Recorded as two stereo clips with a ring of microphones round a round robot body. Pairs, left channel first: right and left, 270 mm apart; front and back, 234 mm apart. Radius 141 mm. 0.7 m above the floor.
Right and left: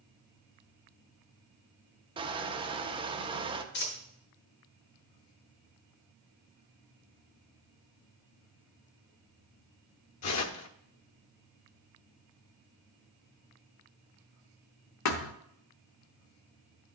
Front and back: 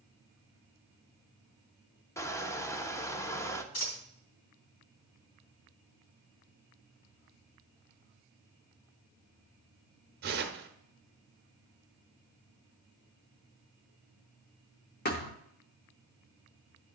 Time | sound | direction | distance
2.2 | crushing | 55° left | 1.0 m
3.7 | a dropped coin | 35° right | 3 m
10.2 | tearing paper | 125° right | 0.8 m
15.1 | a thud | 60° right | 0.9 m